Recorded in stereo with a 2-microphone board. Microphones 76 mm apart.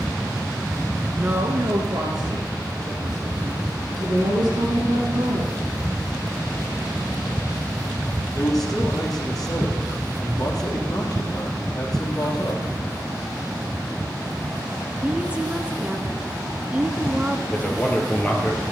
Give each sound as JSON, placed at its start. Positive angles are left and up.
{"t": 1.2, "sound": "a woman speaking", "side_deg": -20, "distance_m": 1.2}
{"t": 4.0, "sound": "a woman speaking", "side_deg": -70, "distance_m": 4.5}
{"t": 8.3, "sound": "a man speaking", "side_deg": 55, "distance_m": 3.5}
{"t": 15.0, "sound": "a woman speaking", "side_deg": -15, "distance_m": 1.2}
{"t": 17.5, "sound": "a man speaking", "side_deg": 20, "distance_m": 2.5}